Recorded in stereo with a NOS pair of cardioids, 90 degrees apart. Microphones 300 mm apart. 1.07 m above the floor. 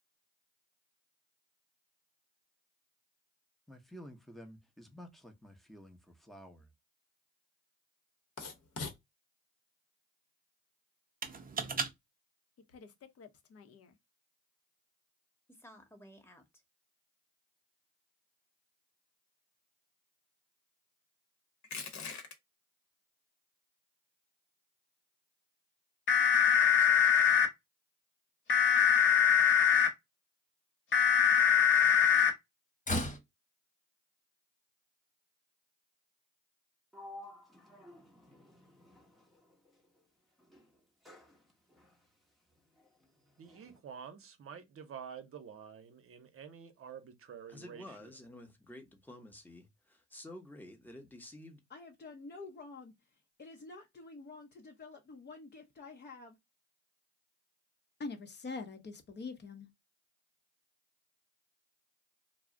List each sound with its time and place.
3.7 s a man speaking: straight ahead, 0.7 m
8.4 s writing: 50° left, 0.9 m
11.2 s typing on a keyboard: 30° right, 0.5 m
12.6 s a woman speaking: 50° left, 0.7 m
15.5 s a woman speaking: 10° left, 1.0 m
21.6 s crushing: 65° left, 0.9 m
26.1 s an alarm: 40° left, 1.0 m
32.9 s a door slam: 25° left, 1.3 m
36.9 s a sliding door: straight ahead, 0.8 m
43.4 s a man speaking: 50° right, 0.7 m
47.5 s a man speaking: 5° left, 0.8 m
51.7 s a woman speaking: 35° left, 0.6 m
58.0 s a woman speaking: 35° left, 0.7 m